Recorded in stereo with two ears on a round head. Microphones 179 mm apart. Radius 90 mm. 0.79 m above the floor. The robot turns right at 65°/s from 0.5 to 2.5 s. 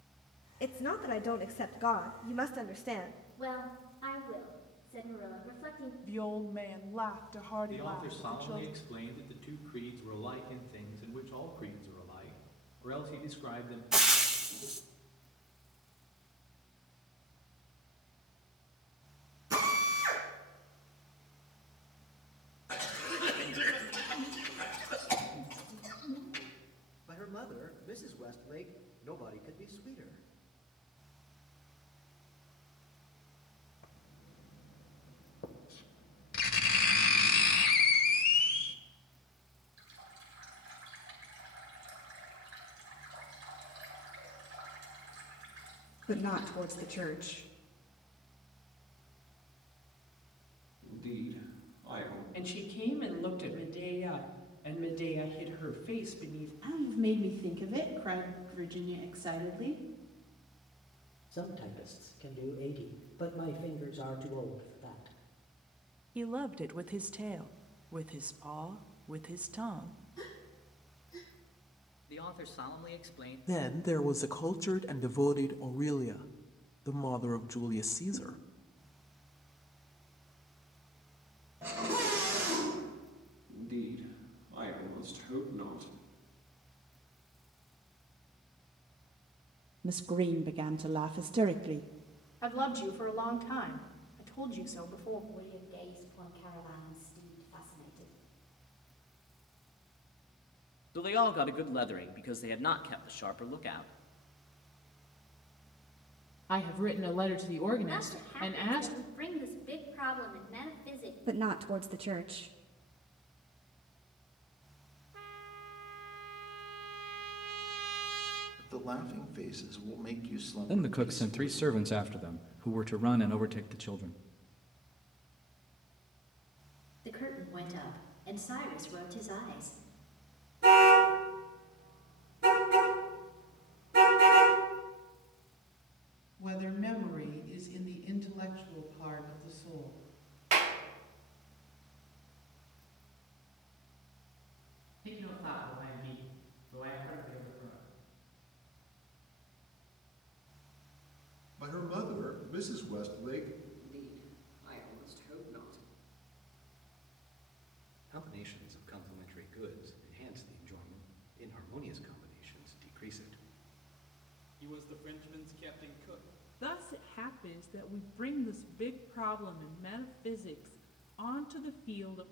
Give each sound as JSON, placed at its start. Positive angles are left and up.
{"t": 0.6, "sound": "a woman speaking", "azimuth_deg": 60, "distance_m": 0.8}
{"t": 3.4, "sound": "a woman speaking", "side_deg": 20, "distance_m": 7.0}
{"t": 6.0, "sound": "a woman speaking", "side_deg": 10, "distance_m": 1.0}
{"t": 7.7, "sound": "a man speaking", "side_deg": 30, "distance_m": 1.9}
{"t": 13.9, "sound": "frying", "side_deg": 0, "distance_m": 1.0}
{"t": 19.5, "sound": "a drill", "side_deg": -20, "distance_m": 5.0}
{"t": 22.7, "sound": "a cough", "side_deg": 10, "distance_m": 6.5}
{"t": 27.1, "sound": "a man speaking", "side_deg": 5, "distance_m": 2.5}
{"t": 33.8, "sound": "writing", "side_deg": 50, "distance_m": 1.4}
{"t": 39.8, "sound": "a running tap", "side_deg": -60, "distance_m": 7.0}
{"t": 46.1, "sound": "a woman speaking", "side_deg": 45, "distance_m": 1.1}
{"t": 50.8, "sound": "a man speaking", "side_deg": -20, "distance_m": 4.5}
{"t": 52.3, "sound": "a woman speaking", "side_deg": 45, "distance_m": 4.5}
{"t": 56.6, "sound": "a woman speaking", "side_deg": -25, "distance_m": 1.6}
{"t": 61.3, "sound": "a man speaking", "side_deg": 30, "distance_m": 2.0}
{"t": 66.2, "sound": "a woman speaking", "side_deg": -5, "distance_m": 0.6}
{"t": 70.2, "sound": "a gasp", "side_deg": 20, "distance_m": 5.0}
{"t": 72.1, "sound": "a man speaking", "side_deg": 60, "distance_m": 1.2}
{"t": 73.5, "sound": "a woman speaking", "side_deg": 15, "distance_m": 0.6}
{"t": 78.1, "sound": "a thud", "side_deg": 35, "distance_m": 2.5}
{"t": 81.6, "sound": "a scream", "side_deg": -15, "distance_m": 3.5}
{"t": 83.5, "sound": "a man speaking", "side_deg": -45, "distance_m": 4.0}
{"t": 89.8, "sound": "a woman speaking", "side_deg": -25, "distance_m": 0.5}
{"t": 92.4, "sound": "a woman speaking", "side_deg": 15, "distance_m": 2.5}
{"t": 95.3, "sound": "a woman speaking", "side_deg": 20, "distance_m": 3.0}
{"t": 101.0, "sound": "a man speaking", "side_deg": 45, "distance_m": 0.8}
{"t": 106.5, "sound": "a woman speaking", "side_deg": 10, "distance_m": 1.0}
{"t": 107.9, "sound": "a woman speaking", "side_deg": 10, "distance_m": 2.5}
{"t": 111.3, "sound": "a woman speaking", "side_deg": -30, "distance_m": 0.6}
{"t": 115.1, "sound": "a trumpet", "side_deg": -55, "distance_m": 1.3}
{"t": 118.6, "sound": "a man speaking", "side_deg": 0, "distance_m": 1.5}
{"t": 120.7, "sound": "a man speaking", "side_deg": 0, "distance_m": 0.6}
{"t": 127.0, "sound": "a woman speaking", "side_deg": 20, "distance_m": 8.5}
{"t": 130.6, "sound": "a car horn", "side_deg": -50, "distance_m": 7.5}
{"t": 136.4, "sound": "a woman speaking", "side_deg": 40, "distance_m": 4.5}
{"t": 140.5, "sound": "a clap", "side_deg": -35, "distance_m": 1.6}
{"t": 145.0, "sound": "a man speaking", "side_deg": -65, "distance_m": 6.0}
{"t": 151.6, "sound": "a man speaking", "side_deg": -35, "distance_m": 4.5}
{"t": 153.7, "sound": "a man speaking", "side_deg": -55, "distance_m": 5.5}
{"t": 158.1, "sound": "a man speaking", "side_deg": -45, "distance_m": 2.5}
{"t": 164.6, "sound": "a man speaking", "side_deg": -35, "distance_m": 3.0}
{"t": 166.6, "sound": "a woman speaking", "side_deg": 35, "distance_m": 0.7}